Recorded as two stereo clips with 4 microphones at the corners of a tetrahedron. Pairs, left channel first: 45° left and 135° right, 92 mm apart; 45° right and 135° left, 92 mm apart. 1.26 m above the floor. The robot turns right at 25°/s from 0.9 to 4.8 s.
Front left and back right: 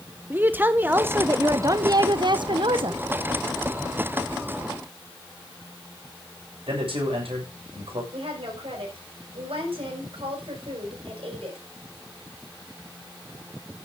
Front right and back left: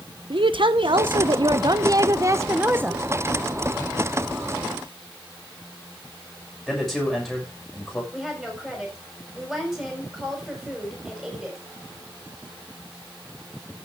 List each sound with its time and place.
0.3 s a woman speaking: 155° left, 0.7 m; by 3.0 s 150° right, 0.7 m
6.7 s a man speaking: 130° right, 6.5 m
8.1 s a woman speaking: 135° right, 6.5 m